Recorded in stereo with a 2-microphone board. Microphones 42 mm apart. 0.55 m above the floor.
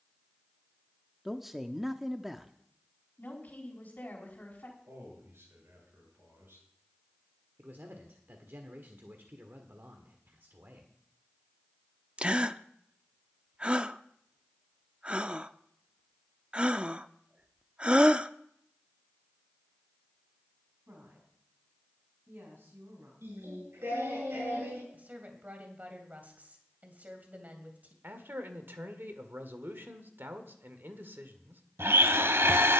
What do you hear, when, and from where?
1.2 s a man speaking: 5° right (ahead or behind), 0.6 m
3.2 s a woman speaking: 35° left (ahead or behind), 4.5 m
4.9 s a man speaking: 70° right (ahead or behind), 8 m
7.6 s a man speaking: 55° right (ahead or behind), 1.3 m
12.2 s a gasp: 25° right (ahead or behind), 0.5 m
20.9 s a woman speaking: 75° right (ahead or behind), 5 m
23.2 s singing: 65° right (ahead or behind), 8 m
24.9 s a woman speaking: 40° right (ahead or behind), 2.5 m
28.0 s a man speaking: 55° right (ahead or behind), 1.7 m
31.8 s a blender: 75° right (ahead or behind), 0.9 m